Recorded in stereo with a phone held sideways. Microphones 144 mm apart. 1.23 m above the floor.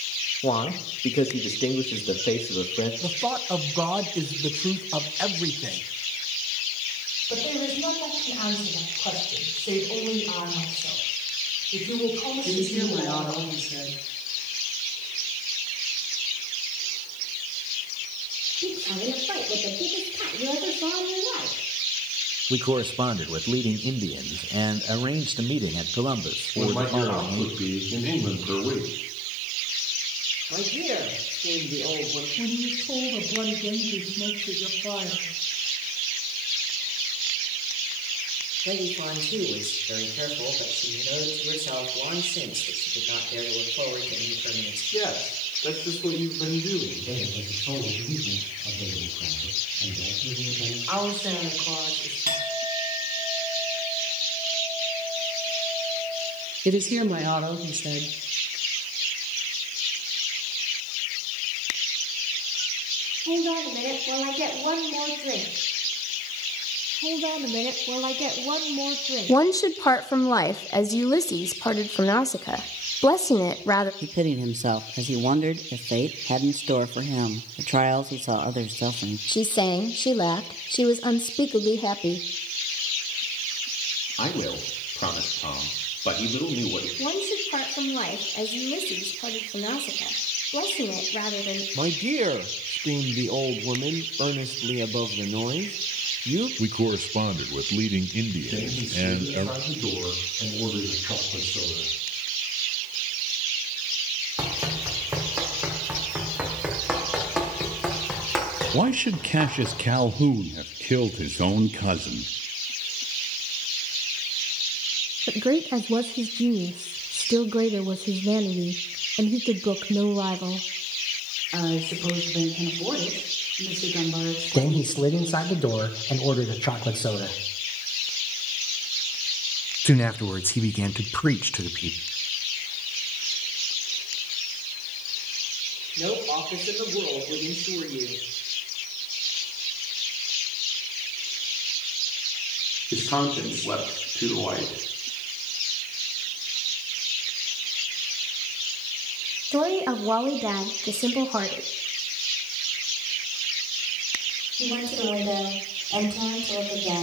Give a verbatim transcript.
Why? Because he distinguishes the face of a friend. The thought of God is the truth of everything. But there is none that can answer that question, save only I myself. If you will promise to hear what God always said. Big Tom in a fight with the biggest cat you ever saw in your life. We corresponded with leading Indians and arranged a meeting at Columbus for the following would be in England for a week. My dear, screamed the old one, when he was told a bloody danger smokes at your fire. Peggy Fawn, too, was very careful, but she had owed it to herself long since that she could not bear to look forward to any permanence. Yes, that's just what you've been doing. There was a total movement of the little cracker, and that moving again. Our Santa Claus is... It is here, my Otto, he said. Hold on a minute while I get one more drink. Hold on a minute while I get one more drink. One should part from life as Ulysses parted from Nausicaa, blessing it rather. He pitied himself as he wondered if fate had in store for him the trials he saw others suffering. She sang, she laughed, she was unspeakably happy. I will, promised Tom, but he little knew what he... One should part from life as Ulysses parted from Nausicaa, blessing it rather than... My dear, screamed the old woman earnestly above the noise. You? We corresponded with leading Indians and... Then he stood inside the door and ordered a chocolate soda. Why should Cassius Calhoun have killed his own cousin? But great as was his genius, still greater was his vanity, and he could brook no rival. I suppose the bank can afford it, Mister Dunbar. Then he slid inside the door and ordered a chocolate soda. Soon afterwards, he began to preach to the people. No office in the world would insure you. His conscience slept too light. Story of Wali Dad, the Simple-Hearted. He went to the window and turned to look again.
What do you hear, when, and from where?
0.4 s a man speaking: 50° left (ahead or behind), 1.5 m
3.0 s a man speaking: 10° right (ahead or behind), 1.4 m
7.3 s a woman speaking: 45° left (ahead or behind), 7.5 m
12.4 s a woman speaking: centre (ahead or behind), 9 m
18.6 s a woman speaking: 30° right (ahead or behind), 3 m
22.5 s a man speaking: 35° right (ahead or behind), 0.7 m
26.6 s a man speaking: centre (ahead or behind), 3.5 m
30.5 s a man speaking: 85° right, 4 m
32.4 s a woman speaking: centre (ahead or behind), 3 m
38.6 s a man speaking: 80° right, 3.5 m
44.9 s a man speaking: 35° left (ahead or behind), 3.5 m
47.0 s a man speaking: 15° right (ahead or behind), 9 m
50.9 s a woman speaking: 10° right (ahead or behind), 5.5 m
52.3 s a clink: 80° left, 8 m
56.6 s a woman speaking: 65° right (ahead or behind), 1.4 m
63.3 s a woman speaking: 90° right, 3.5 m
67.0 s a woman speaking: 50° right (ahead or behind), 1.1 m
69.3 s a woman speaking: 25° left (ahead or behind), 0.6 m
74.0 s a man speaking: 60° right (ahead or behind), 0.5 m
79.3 s a woman speaking: 30° left (ahead or behind), 0.7 m
84.2 s a man speaking: 50° left (ahead or behind), 2 m
87.0 s a woman speaking: 60° left (ahead or behind), 1.8 m
91.8 s a man speaking: 55° right (ahead or behind), 0.8 m
96.6 s a man speaking: 70° right (ahead or behind), 0.6 m
98.5 s a man speaking: 15° right (ahead or behind), 9.5 m
104.4 s running footsteps: 25° right (ahead or behind), 4 m; by 109.7 s 10° left (ahead or behind), 6 m
108.7 s a man speaking: 65° right (ahead or behind), 0.6 m
115.3 s a woman speaking: 30° right (ahead or behind), 0.6 m
121.5 s a woman speaking: 15° right (ahead or behind), 3 m
124.5 s a man speaking: 30° left (ahead or behind), 1.4 m
129.8 s a man speaking: 15° left (ahead or behind), 0.6 m
136.0 s a woman speaking: 85° right, 3.5 m
142.9 s a man speaking: 15° left (ahead or behind), 3 m
149.5 s a woman speaking: 20° right (ahead or behind), 1.5 m
154.6 s a woman speaking: 30° right (ahead or behind), 9.5 m